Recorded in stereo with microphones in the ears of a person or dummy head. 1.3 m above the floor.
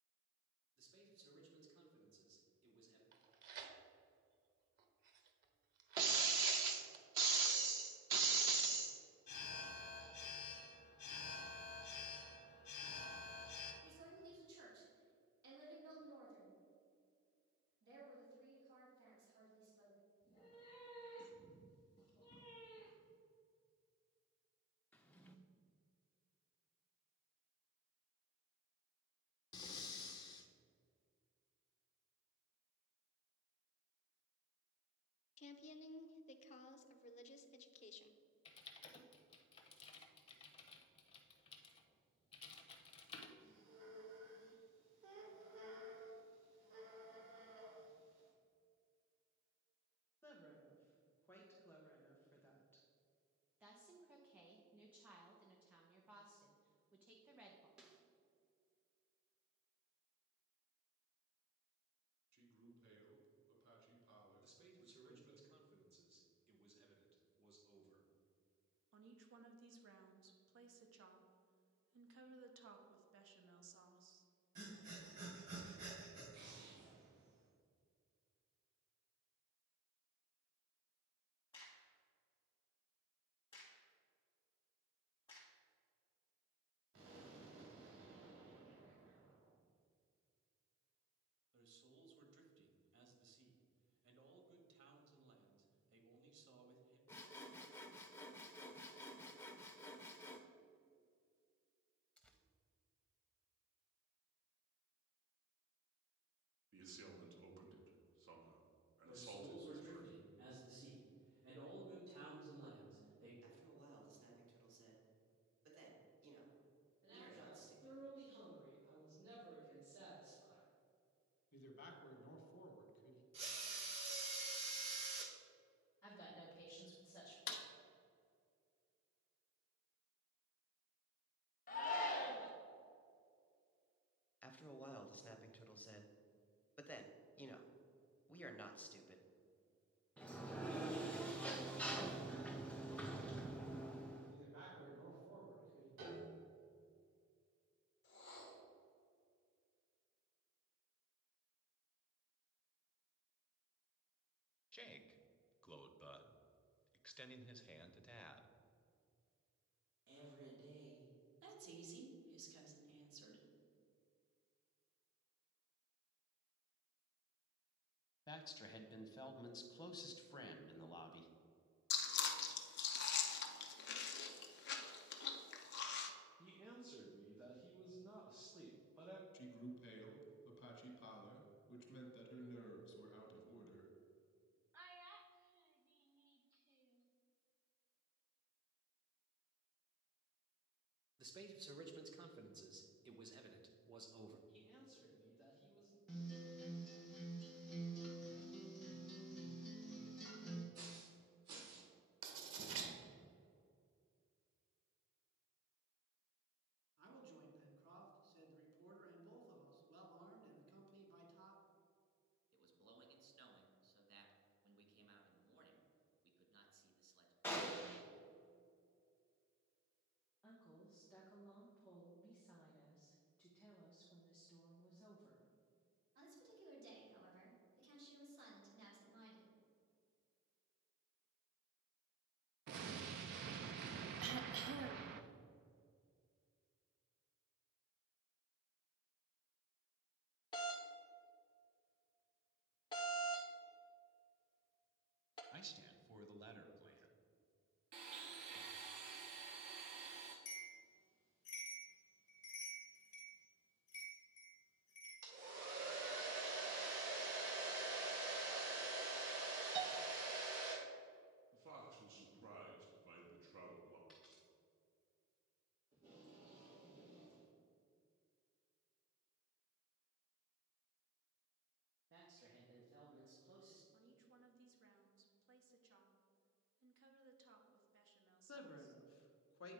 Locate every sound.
0.8 s a man speaking: 75° right (ahead or behind), 2.5 m
3.1 s tearing paper: 55° right (ahead or behind), 1.0 m
6.0 s breaking glass: 20° right (ahead or behind), 0.6 m
9.3 s an alarm: 45° left (ahead or behind), 1.4 m
13.8 s a woman speaking: 55° right (ahead or behind), 2.5 m
20.2 s a cat meowing: 35° left (ahead or behind), 2 m
24.9 s a drawer: 15° left (ahead or behind), 0.5 m
29.5 s breathing: 25° left (ahead or behind), 0.6 m
35.4 s a woman speaking: 45° left (ahead or behind), 0.6 m
38.5 s typing on a keyboard: 35° left (ahead or behind), 0.7 m
43.4 s a squeak: 80° right, 2.5 m
50.2 s a woman speaking: 15° left (ahead or behind), 1.2 m
53.6 s a woman speaking: 5° right (ahead or behind), 0.7 m
57.8 s a snare drum: 5° right (ahead or behind), 0.7 m
62.3 s a man speaking: 75° right (ahead or behind), 2.5 m
64.4 s a man speaking: 30° right (ahead or behind), 1.4 m
68.9 s a woman speaking: 65° right (ahead or behind), 0.8 m
74.5 s breathing: 40° right (ahead or behind), 2.5 m
76.3 s an explosion: 55° right (ahead or behind), 2 m
81.5 s a crack: 25° left (ahead or behind), 1.4 m
86.9 s an explosion: 70° right (ahead or behind), 2.5 m
91.5 s a man speaking: 75° right (ahead or behind), 1.7 m
97.1 s sawing: 15° left (ahead or behind), 0.5 m
102.2 s tearing paper: 10° left (ahead or behind), 0.8 m
106.7 s a man speaking: 65° right (ahead or behind), 1.4 m
109.0 s a man speaking: 65° right (ahead or behind), 2.5 m
113.4 s a man speaking: 80° right, 2.5 m
117.0 s a man speaking: 50° right (ahead or behind), 3 m
121.5 s a man speaking: 65° left (ahead or behind), 1.3 m
123.3 s a drill: 30° right (ahead or behind), 0.9 m
126.0 s a woman speaking: 15° left (ahead or behind), 2.0 m
127.5 s a clap: 65° left (ahead or behind), 1.0 m
131.7 s a shout: 40° left (ahead or behind), 0.7 m
134.4 s a man speaking: 10° left (ahead or behind), 0.7 m
140.2 s a sliding door: 10° left (ahead or behind), 0.6 m
144.3 s a man speaking: 85° right, 2.5 m
146.0 s a piano: 70° right (ahead or behind), 2.5 m
148.0 s a whoosh: 55° left (ahead or behind), 1.3 m
154.7 s a man speaking: 10° left (ahead or behind), 0.6 m
160.1 s a woman speaking: 55° right (ahead or behind), 1.8 m
161.4 s a woman speaking: 85° right, 2 m
168.3 s a man speaking: 25° left (ahead or behind), 0.7 m
171.9 s chewing: 55° left (ahead or behind), 0.6 m
176.4 s a man speaking: 10° right (ahead or behind), 0.8 m
179.3 s a man speaking: 70° left (ahead or behind), 1.5 m
184.7 s a child speaking: 10° right (ahead or behind), 0.8 m
191.2 s a man speaking: 20° right (ahead or behind), 0.7 m
194.5 s a man speaking: 5° right (ahead or behind), 2.5 m
196.1 s a guitar: 5° left (ahead or behind), 1.2 m
200.8 s footsteps: 45° right (ahead or behind), 2 m; by 201.9 s 60° right (ahead or behind), 2.5 m
202.2 s writing: 75° right (ahead or behind), 1.7 m
207.0 s a man speaking: 70° right (ahead or behind), 2.5 m
212.5 s a man speaking: 65° right (ahead or behind), 1.7 m
217.4 s a gunshot: 15° left (ahead or behind), 0.8 m
220.4 s a woman speaking: 5° left (ahead or behind), 1.3 m
226.2 s a woman speaking: 55° right (ahead or behind), 3 m
232.7 s an explosion: 55° right (ahead or behind), 0.5 m
234.2 s throat clearing: 85° right, 0.6 m
240.5 s a doorbell: 25° left (ahead or behind), 0.6 m
245.5 s a man speaking: 20° right (ahead or behind), 0.8 m
247.9 s a blender: 30° right (ahead or behind), 0.8 m
250.4 s a bell: 35° left (ahead or behind), 2 m
255.2 s a hair dryer: 50° right (ahead or behind), 1.9 m
259.8 s a piano: 30° right (ahead or behind), 0.6 m
261.5 s a man speaking: 65° right (ahead or behind), 1.0 m
264.1 s a dropped coin: centre (ahead or behind), 0.7 m
265.9 s tape being pulled: 40° right (ahead or behind), 2 m
272.1 s a man speaking: 55° right (ahead or behind), 1.2 m
273.9 s a woman speaking: 60° right (ahead or behind), 1.1 m
278.5 s a woman speaking: 85° left, 0.9 m